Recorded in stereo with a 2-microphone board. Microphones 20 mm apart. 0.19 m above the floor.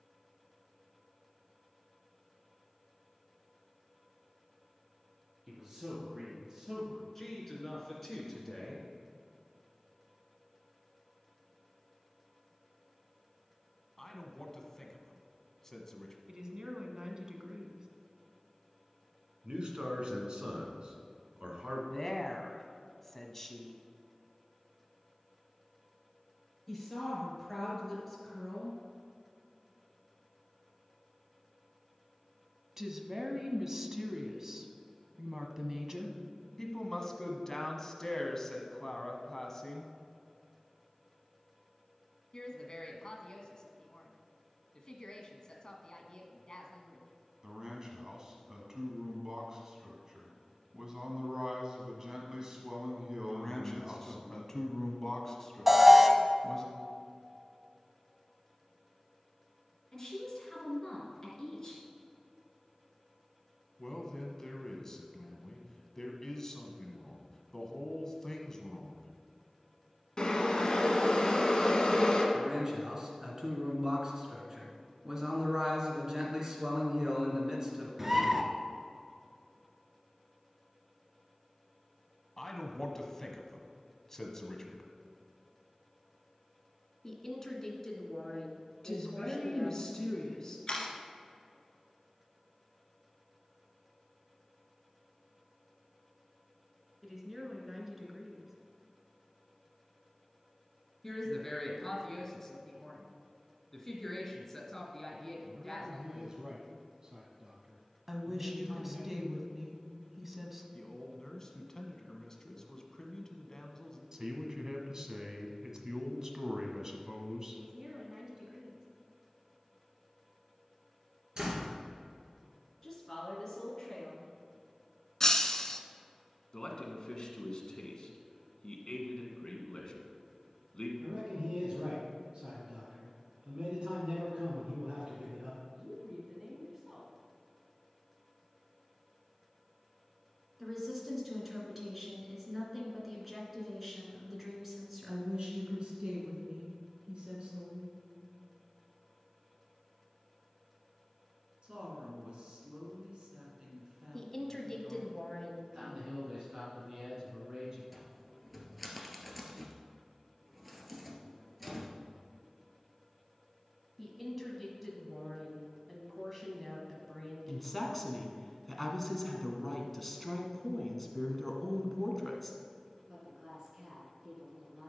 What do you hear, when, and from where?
5.5 s a man speaking: 10° right (ahead or behind), 3 m; by 7.0 s 30° right (ahead or behind), 3 m
7.2 s a man speaking: 10° left (ahead or behind), 3 m
14.0 s a man speaking: 25° left (ahead or behind), 1.2 m
16.3 s a woman speaking: 40° right (ahead or behind), 1.4 m
19.4 s a man speaking: 50° right (ahead or behind), 2.0 m
21.9 s a woman speaking: 15° left (ahead or behind), 1.1 m
26.7 s a woman speaking: 5° left (ahead or behind), 3.5 m
32.8 s a woman speaking: 20° right (ahead or behind), 1.1 m
36.6 s a woman speaking: 20° left (ahead or behind), 1.2 m
42.3 s a woman speaking: 40° left (ahead or behind), 1.4 m
47.4 s a man speaking: 25° right (ahead or behind), 1.5 m
53.3 s a man speaking: 20° left (ahead or behind), 1.2 m
55.7 s an alarm: 10° right (ahead or behind), 0.7 m
59.9 s a woman speaking: 25° left (ahead or behind), 3 m
63.8 s a man speaking: 25° left (ahead or behind), 1.3 m
70.2 s boiling: 40° left (ahead or behind), 1.8 m
72.3 s a man speaking: 25° right (ahead or behind), 2.5 m
78.0 s a bird: 15° right (ahead or behind), 1.0 m
82.4 s a man speaking: 25° left (ahead or behind), 1.2 m
87.0 s a woman speaking: 25° left (ahead or behind), 1.7 m
88.8 s a woman speaking: 25° left (ahead or behind), 2.5 m
90.7 s a camera shutter: 40° left (ahead or behind), 2 m
97.0 s a woman speaking: 15° right (ahead or behind), 1.9 m
101.0 s a woman speaking: 15° left (ahead or behind), 2.5 m
105.5 s a man speaking: 30° right (ahead or behind), 1.1 m
108.1 s a woman speaking: 10° right (ahead or behind), 1.3 m
110.7 s a man speaking: 25° left (ahead or behind), 1.2 m
114.1 s a man speaking: 30° right (ahead or behind), 1.2 m
117.5 s a woman speaking: 30° right (ahead or behind), 1.5 m
121.4 s a door slam: 35° right (ahead or behind), 2.5 m
122.8 s a woman speaking: 10° left (ahead or behind), 2.5 m
125.2 s breaking glass: 30° left (ahead or behind), 0.7 m
126.5 s a man speaking: 40° left (ahead or behind), 1.6 m
131.0 s a man speaking: 55° right (ahead or behind), 2 m
135.8 s a woman speaking: 15° right (ahead or behind), 1.5 m
140.6 s a woman speaking: 10° right (ahead or behind), 2.5 m
145.1 s a woman speaking: 55° right (ahead or behind), 2.5 m
151.6 s a woman speaking: 55° right (ahead or behind), 2.5 m
154.1 s a woman speaking: 20° left (ahead or behind), 1.0 m
155.7 s a man speaking: 25° right (ahead or behind), 2 m
157.9 s a cupboard door: 5° right (ahead or behind), 1.5 m
164.0 s a woman speaking: centre (ahead or behind), 1.4 m
167.5 s a woman speaking: 5° left (ahead or behind), 1.5 m
173.1 s a woman speaking: 30° right (ahead or behind), 2.5 m